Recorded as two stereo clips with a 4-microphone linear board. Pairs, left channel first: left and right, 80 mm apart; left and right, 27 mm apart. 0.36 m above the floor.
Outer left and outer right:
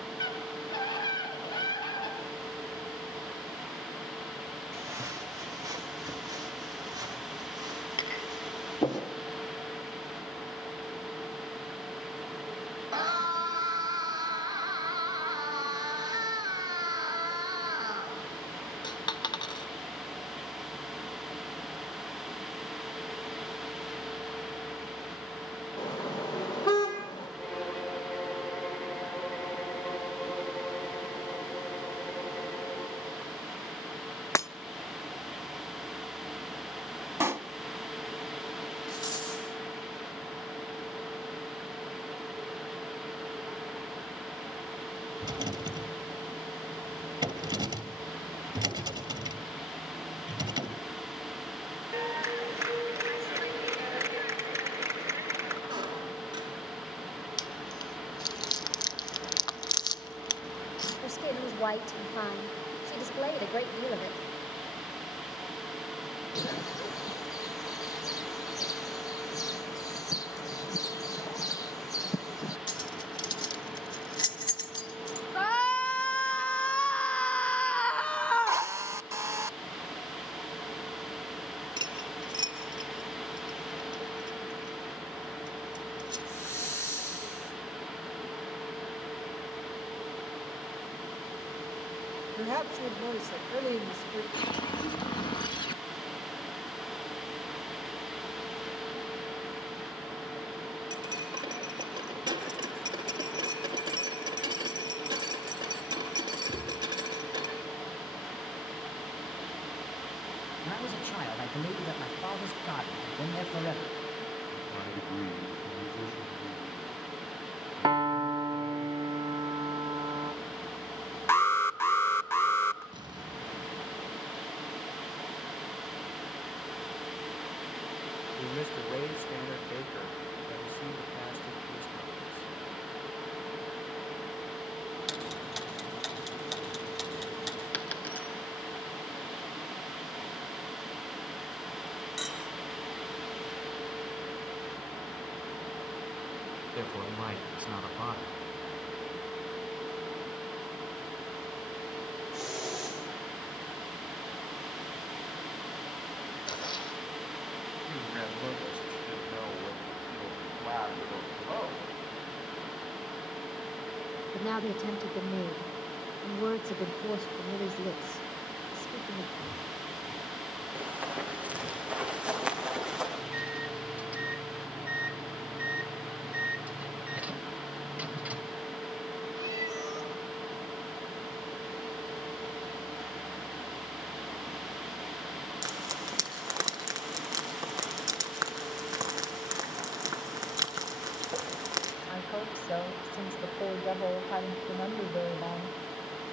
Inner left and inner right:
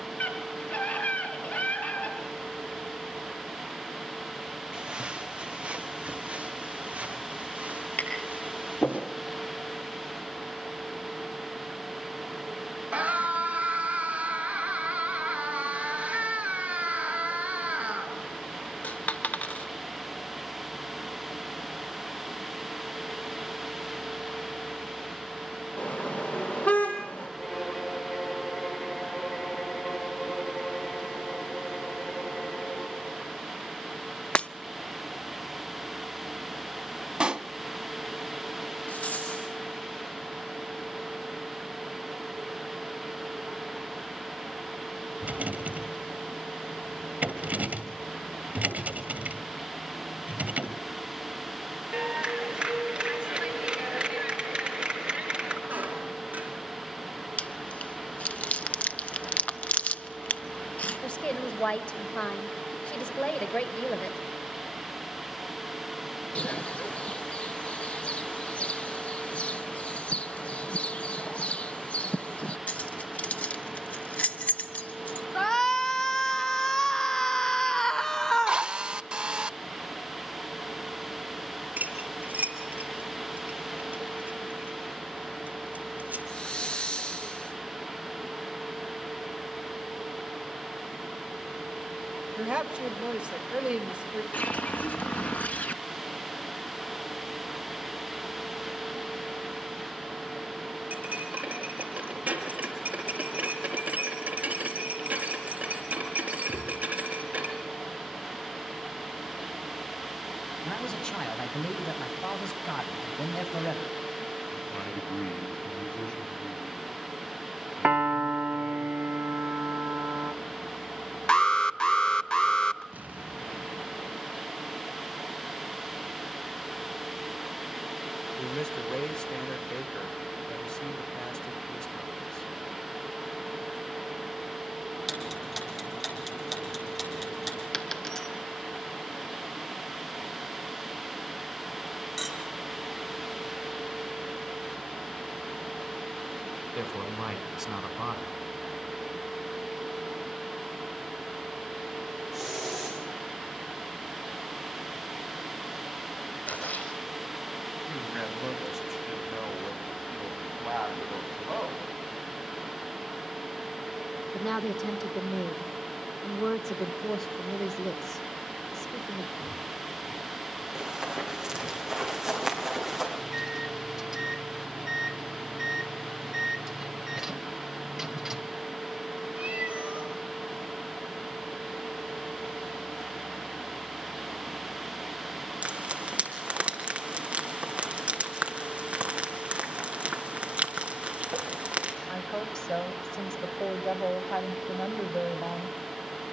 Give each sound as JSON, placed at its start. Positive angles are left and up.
{"t": 0.2, "sound": "a scream", "side_deg": 75, "distance_m": 6.0}
{"t": 4.7, "sound": "footsteps", "side_deg": -35, "distance_m": 1.3}
{"t": 8.0, "sound": "tapping", "side_deg": 80, "distance_m": 8.0}
{"t": 12.9, "sound": "a scream", "side_deg": -60, "distance_m": 5.5}
{"t": 18.8, "sound": "a dropped coin", "side_deg": 70, "distance_m": 0.8}
{"t": 25.8, "sound": "a car horn", "side_deg": 65, "distance_m": 6.5}
{"t": 27.4, "sound": "a violin", "side_deg": 25, "distance_m": 7.0}
{"t": 34.4, "sound": "breaking glass", "side_deg": 40, "distance_m": 0.5}
{"t": 37.2, "sound": "a pop", "side_deg": -35, "distance_m": 0.9}
{"t": 38.9, "sound": "a rattle", "side_deg": 60, "distance_m": 7.5}
{"t": 45.2, "sound": "a rattle", "side_deg": -70, "distance_m": 2.0}
{"t": 51.9, "sound": "a clap", "side_deg": -40, "distance_m": 4.5}
{"t": 55.7, "sound": "a squeak", "side_deg": -75, "distance_m": 4.0}
{"t": 57.4, "sound": "chewing", "side_deg": 60, "distance_m": 0.6}
{"t": 61.0, "sound": "a woman speaking", "side_deg": 40, "distance_m": 1.8}
{"t": 66.3, "sound": "a bird", "side_deg": 50, "distance_m": 0.5}
{"t": 72.7, "sound": "keys jangling", "side_deg": 65, "distance_m": 1.7}
{"t": 75.3, "sound": "a shout", "side_deg": 15, "distance_m": 0.8}
{"t": 78.5, "sound": "a drill", "side_deg": -40, "distance_m": 0.7}
{"t": 81.8, "sound": "cutlery clinking", "side_deg": -80, "distance_m": 4.0}
{"t": 86.3, "sound": "a hiss", "side_deg": 35, "distance_m": 5.5}
{"t": 92.4, "sound": "a woman speaking", "side_deg": -45, "distance_m": 1.9}
{"t": 94.3, "sound": "a whoosh", "side_deg": 80, "distance_m": 1.7}
{"t": 100.9, "sound": "cutlery clinking", "side_deg": -70, "distance_m": 5.0}
{"t": 106.5, "sound": "a thud", "side_deg": -80, "distance_m": 5.5}
{"t": 110.6, "sound": "a man speaking", "side_deg": 25, "distance_m": 2.5}
{"t": 114.5, "sound": "a man speaking", "side_deg": 35, "distance_m": 4.0}
{"t": 117.8, "sound": "a piano", "side_deg": -70, "distance_m": 0.7}
{"t": 121.3, "sound": "an alarm", "side_deg": 30, "distance_m": 0.8}
{"t": 122.9, "sound": "an explosion", "side_deg": -75, "distance_m": 0.7}
{"t": 128.4, "sound": "a man speaking", "side_deg": 25, "distance_m": 1.1}
{"t": 135.1, "sound": "ticking", "side_deg": 0, "distance_m": 4.5}
{"t": 137.7, "sound": "a dropped coin", "side_deg": 25, "distance_m": 1.7}
{"t": 142.2, "sound": "a clink", "side_deg": 0, "distance_m": 3.5}
{"t": 146.8, "sound": "a man speaking", "side_deg": -15, "distance_m": 1.8}
{"t": 152.3, "sound": "a hiss", "side_deg": -5, "distance_m": 9.5}
{"t": 156.5, "sound": "a splash", "side_deg": 85, "distance_m": 6.5}
{"t": 157.9, "sound": "a man speaking", "side_deg": -15, "distance_m": 2.5}
{"t": 164.3, "sound": "a woman speaking", "side_deg": 10, "distance_m": 0.8}
{"t": 169.4, "sound": "breathing", "side_deg": -10, "distance_m": 2.5}
{"t": 170.8, "sound": "running footsteps", "side_deg": -20, "distance_m": 8.0}
{"t": 173.2, "sound": "a microwave", "side_deg": -20, "distance_m": 1.8}
{"t": 179.3, "sound": "a cat meowing", "side_deg": -50, "distance_m": 4.5}
{"t": 185.6, "sound": "frying", "side_deg": -55, "distance_m": 2.5}
{"t": 192.1, "sound": "a woman speaking", "side_deg": 25, "distance_m": 1.9}